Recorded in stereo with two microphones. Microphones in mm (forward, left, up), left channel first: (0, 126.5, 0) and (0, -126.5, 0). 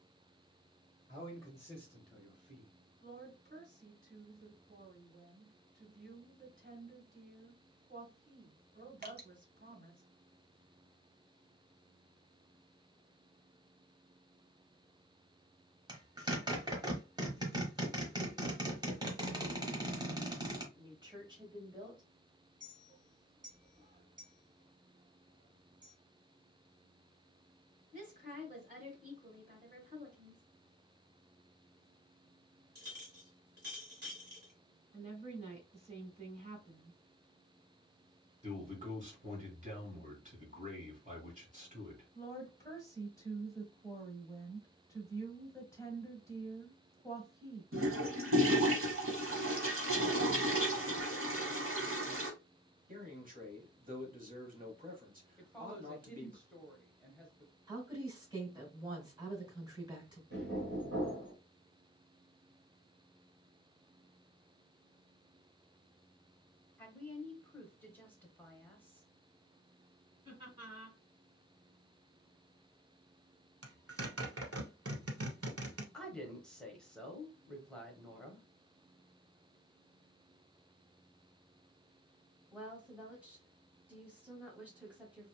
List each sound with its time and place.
1.1 s a man speaking: 15° left (ahead or behind), 1.3 m; by 2.8 s 10° right (ahead or behind), 1.6 m
3.0 s a woman speaking: 35° right (ahead or behind), 1.9 m
9.0 s dripping: 40° right (ahead or behind), 0.8 m
15.9 s a zipper: 15° right (ahead or behind), 1.0 m
20.8 s a woman speaking: 20° right (ahead or behind), 1.2 m
22.6 s a clink: 30° right (ahead or behind), 1.0 m
27.9 s a woman speaking: 35° right (ahead or behind), 1.5 m
32.8 s a clink: 45° right (ahead or behind), 1.6 m
34.9 s a woman speaking: 25° right (ahead or behind), 1.8 m
38.4 s a man speaking: 30° right (ahead or behind), 1.9 m
42.1 s a woman speaking: 15° left (ahead or behind), 1.3 m
47.7 s a toilet flushing: 60° right (ahead or behind), 0.9 m
52.9 s a man speaking: 35° right (ahead or behind), 1.2 m
55.4 s a woman speaking: 5° left (ahead or behind), 0.9 m
57.7 s a woman speaking: 15° right (ahead or behind), 1.8 m
60.3 s knocking: 50° right (ahead or behind), 1.5 m
66.8 s a woman speaking: 5° left (ahead or behind), 1.0 m
70.2 s laughter: 20° right (ahead or behind), 1.7 m
73.6 s a zipper: 65° right (ahead or behind), 0.8 m
75.9 s a woman speaking: 5° left (ahead or behind), 1.0 m
82.5 s a woman speaking: 5° right (ahead or behind), 1.4 m